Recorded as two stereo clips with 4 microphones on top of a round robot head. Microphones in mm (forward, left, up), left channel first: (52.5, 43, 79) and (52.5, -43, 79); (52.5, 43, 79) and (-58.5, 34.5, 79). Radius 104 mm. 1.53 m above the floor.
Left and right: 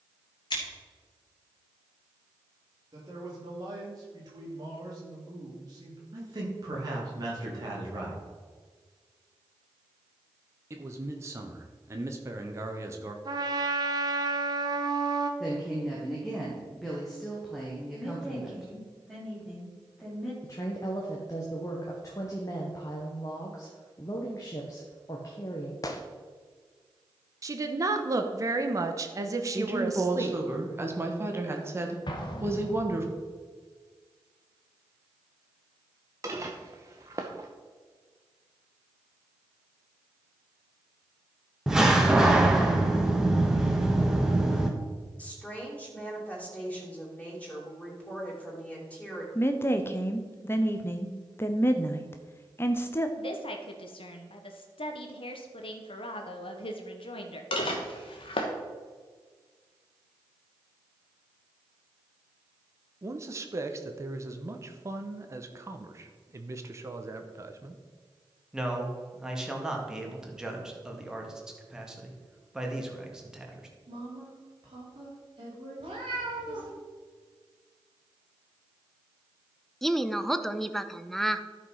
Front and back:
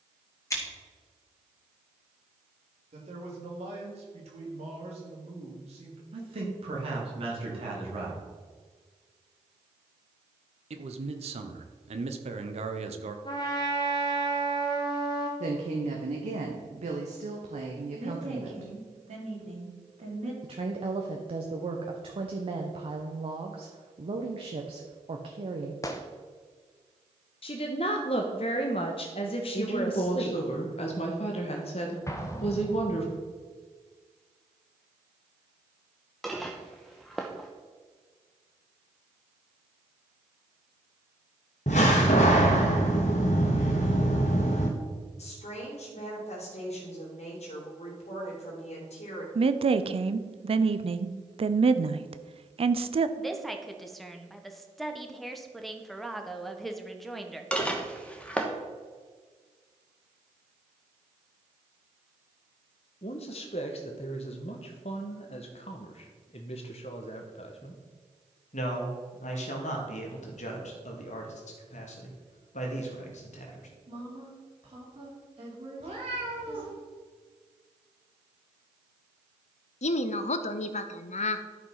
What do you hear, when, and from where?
0.5 s scissors: 65° left, 2.5 m
2.9 s a man speaking: 140° right, 2.5 m
6.1 s a man speaking: 140° right, 3 m
10.7 s a man speaking: 150° right, 0.9 m
13.2 s a trumpet: 55° right, 0.9 m
15.4 s a woman speaking: straight behind, 1.3 m
17.9 s a woman speaking: 175° right, 4 m
20.4 s a woman speaking: 150° left, 1.0 m
25.8 s a gunshot: 60° left, 0.7 m
27.4 s a woman speaking: 40° right, 1.0 m
29.5 s a woman speaking: 30° right, 1.7 m
32.1 s an explosion: 65° left, 1.1 m
36.2 s dishes clattering: 85° right, 0.6 m
41.7 s a door slam: 5° right, 1.0 m
45.2 s a woman speaking: 15° left, 2.5 m
49.4 s a woman speaking: 155° left, 0.7 m
53.2 s a woman speaking: 95° left, 1.3 m
57.5 s dishes clattering: 85° left, 1.1 m
63.0 s a man speaking: 35° right, 0.9 m
68.5 s a man speaking: 5° right, 2 m
73.9 s a woman speaking: 130° right, 4 m
75.8 s a cat meowing: 130° right, 1.6 m
79.8 s a woman speaking: 5° left, 0.7 m